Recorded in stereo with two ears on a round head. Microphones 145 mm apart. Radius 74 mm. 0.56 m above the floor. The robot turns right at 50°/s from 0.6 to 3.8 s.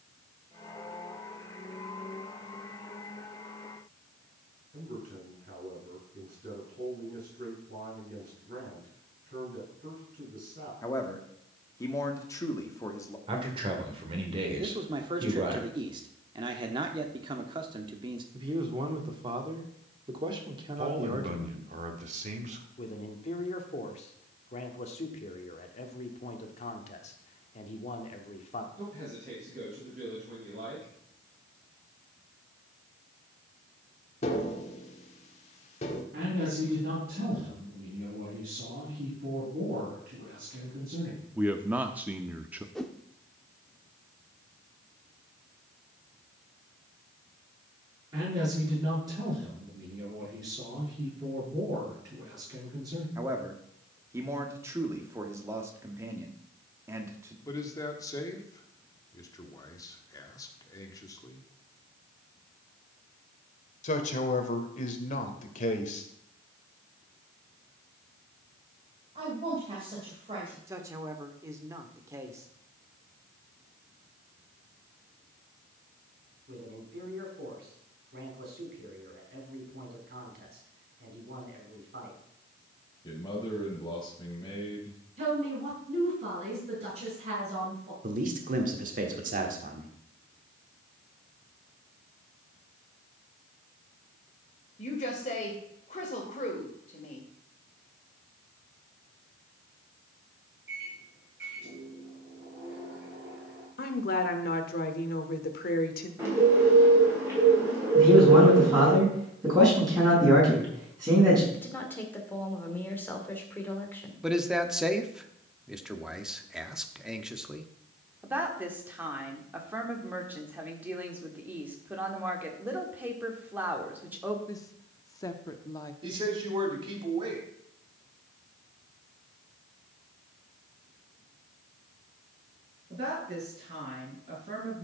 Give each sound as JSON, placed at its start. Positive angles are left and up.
{"t": 4.7, "sound": "a man speaking", "side_deg": -50, "distance_m": 6.5}
{"t": 10.8, "sound": "a man speaking", "side_deg": 20, "distance_m": 1.2}
{"t": 13.3, "sound": "a man speaking", "side_deg": -35, "distance_m": 2.5}
{"t": 14.6, "sound": "a man speaking", "side_deg": -30, "distance_m": 0.9}
{"t": 18.3, "sound": "a man speaking", "side_deg": -30, "distance_m": 1.7}
{"t": 20.8, "sound": "a man speaking", "side_deg": -45, "distance_m": 1.7}
{"t": 22.8, "sound": "a man speaking", "side_deg": 45, "distance_m": 1.5}
{"t": 28.8, "sound": "a man speaking", "side_deg": -45, "distance_m": 5.5}
{"t": 34.2, "sound": "tapping", "side_deg": 40, "distance_m": 1.5}
{"t": 36.1, "sound": "a man speaking", "side_deg": -55, "distance_m": 4.0}
{"t": 41.4, "sound": "a man speaking", "side_deg": -10, "distance_m": 0.6}
{"t": 42.8, "sound": "a whoosh", "side_deg": 5, "distance_m": 0.7}
{"t": 48.1, "sound": "a man speaking", "side_deg": -25, "distance_m": 6.5}
{"t": 53.1, "sound": "a man speaking", "side_deg": -15, "distance_m": 1.3}
{"t": 57.5, "sound": "a man speaking", "side_deg": 20, "distance_m": 1.5}
{"t": 63.8, "sound": "a man speaking", "side_deg": 50, "distance_m": 1.8}
{"t": 69.2, "sound": "a woman speaking", "side_deg": -30, "distance_m": 2.5}
{"t": 70.7, "sound": "a man speaking", "side_deg": -20, "distance_m": 1.4}
{"t": 76.5, "sound": "a man speaking", "side_deg": -60, "distance_m": 4.0}
{"t": 83.0, "sound": "a man speaking", "side_deg": 30, "distance_m": 3.5}
{"t": 85.2, "sound": "a woman speaking", "side_deg": -40, "distance_m": 6.0}
{"t": 88.0, "sound": "a man speaking", "side_deg": -50, "distance_m": 1.6}
{"t": 94.8, "sound": "a woman speaking", "side_deg": 35, "distance_m": 2.0}
{"t": 100.7, "sound": "a microwave", "side_deg": -15, "distance_m": 6.5}
{"t": 103.8, "sound": "a woman speaking", "side_deg": 60, "distance_m": 1.3}
{"t": 106.2, "sound": "a bird", "side_deg": -15, "distance_m": 3.5}
{"t": 108.0, "sound": "a man speaking", "side_deg": -25, "distance_m": 5.0}
{"t": 111.5, "sound": "a woman speaking", "side_deg": 15, "distance_m": 2.0}
{"t": 114.2, "sound": "a man speaking", "side_deg": -5, "distance_m": 0.9}
{"t": 118.2, "sound": "a woman speaking", "side_deg": -10, "distance_m": 1.6}
{"t": 124.5, "sound": "a woman speaking", "side_deg": 20, "distance_m": 0.9}
{"t": 126.0, "sound": "a man speaking", "side_deg": -30, "distance_m": 2.5}
{"t": 132.9, "sound": "a woman speaking", "side_deg": -35, "distance_m": 7.0}